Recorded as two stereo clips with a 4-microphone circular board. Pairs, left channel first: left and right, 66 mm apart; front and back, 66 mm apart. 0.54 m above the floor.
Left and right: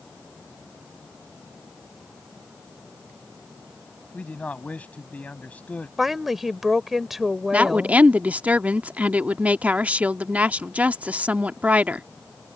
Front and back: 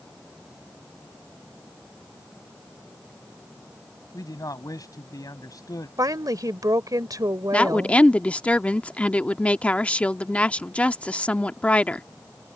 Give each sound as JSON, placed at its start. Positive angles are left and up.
{"t": 4.1, "sound": "a man speaking", "azimuth_deg": 20}
{"t": 6.0, "sound": "a woman speaking", "azimuth_deg": -175}
{"t": 7.5, "sound": "a woman speaking", "azimuth_deg": -50}